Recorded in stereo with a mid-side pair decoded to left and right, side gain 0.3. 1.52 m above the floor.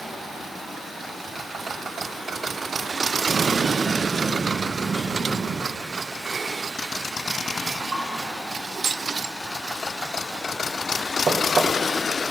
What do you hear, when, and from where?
3.2 s an explosion: 65° right, 1.3 m
7.9 s a splash: 40° right, 5.5 m
11.3 s knocking: 65° right, 1.2 m